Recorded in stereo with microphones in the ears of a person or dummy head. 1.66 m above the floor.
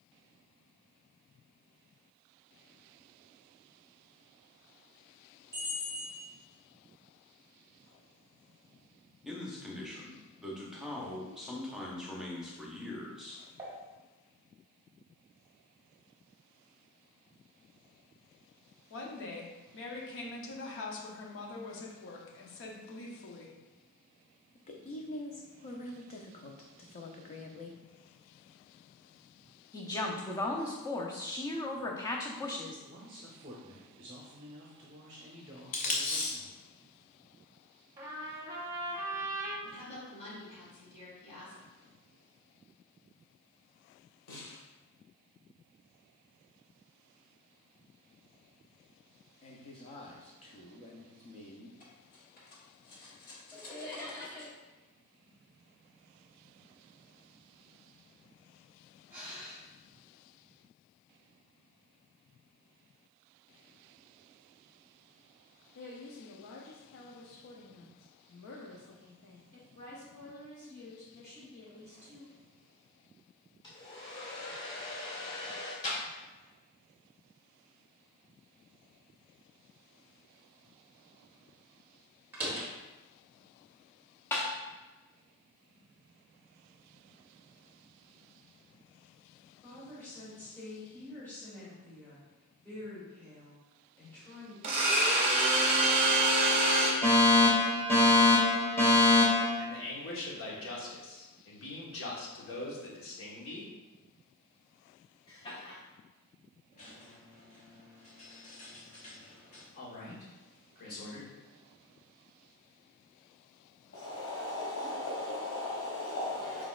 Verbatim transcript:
In this condition, the tutao sometimes remains for years. One day, Mary came into the house where her mother was at work and said gleefully, "The evenings were rather difficult to Philip agreeably." He jumped with all his force sheer over a patch of bushes. Once a fortnight is often enough to wash any dog that is running. How about the money, Patsy dear? He asked. And his eyes, too, and his mane. They are using the largest caliber sporting guns. Murderous looking thing. If rice boiler is used, there should be at least two. Father said stay here, Cynthia, very pale, and try to... And the anguish of thy justice, in being just to those that disdain thee. All right, Grace ordered.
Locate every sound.
5.5 s a bell: 20° right (ahead or behind), 1.3 m
9.2 s a man speaking: 5° right (ahead or behind), 0.8 m
13.6 s dishes clattering: 15° right (ahead or behind), 1.3 m
18.9 s a woman speaking: 65° left (ahead or behind), 0.7 m
24.6 s a woman speaking: 35° left (ahead or behind), 0.6 m
29.7 s a woman speaking: 15° left (ahead or behind), 0.6 m
32.9 s a man speaking: 30° right (ahead or behind), 0.7 m
35.7 s tape being pulled: 35° left (ahead or behind), 0.5 m
38.0 s a trumpet: 20° right (ahead or behind), 1.1 m
39.6 s a woman speaking: 50° left (ahead or behind), 2 m
44.3 s a snare drum: 90° left, 1.4 m
49.4 s a man speaking: 35° left (ahead or behind), 0.6 m
51.8 s cutlery clinking: 45° left (ahead or behind), 1.8 m
53.5 s laughter: 15° left (ahead or behind), 0.9 m
59.1 s breathing: 15° right (ahead or behind), 1.4 m
65.8 s a woman speaking: 70° left (ahead or behind), 0.6 m
69.5 s a woman speaking: 40° left (ahead or behind), 1.5 m
73.6 s a hair dryer: 20° left (ahead or behind), 1.0 m
75.8 s a clap: 45° left (ahead or behind), 1.9 m
82.3 s a door slam: 15° right (ahead or behind), 0.9 m
84.3 s tapping: 10° left (ahead or behind), 0.7 m
89.6 s a woman speaking: 10° left (ahead or behind), 2.0 m
94.6 s a blender: 40° right (ahead or behind), 0.7 m
97.0 s a fire alarm: 10° left (ahead or behind), 1.9 m
99.6 s a man speaking: 70° left (ahead or behind), 1.2 m
105.3 s laughter: 25° left (ahead or behind), 1.3 m
106.7 s a squeak: 35° left (ahead or behind), 1.1 m
109.8 s a man speaking: 55° left (ahead or behind), 2.0 m
113.9 s boiling: 70° left (ahead or behind), 1.8 m